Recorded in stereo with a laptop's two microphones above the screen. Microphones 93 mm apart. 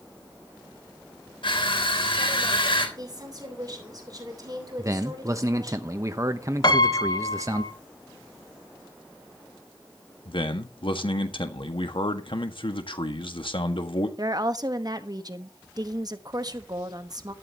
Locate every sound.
1.4 s crushing: 65° left (ahead or behind), 3 m
3.0 s a woman speaking: 40° right (ahead or behind), 8 m
4.8 s a man speaking: 35° right (ahead or behind), 0.9 m
6.6 s a piano: 50° left (ahead or behind), 1.0 m
10.2 s a man speaking: 65° left (ahead or behind), 1.6 m
14.2 s a woman speaking: 45° right (ahead or behind), 1.2 m